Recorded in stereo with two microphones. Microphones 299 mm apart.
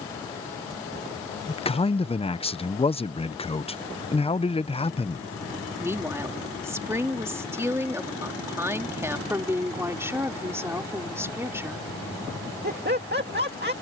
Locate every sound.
1.5 s a man speaking: 20° left (ahead or behind)
5.8 s a woman speaking: 10° right (ahead or behind)
9.3 s a woman speaking: 10° right (ahead or behind)
12.6 s laughter: 35° right (ahead or behind)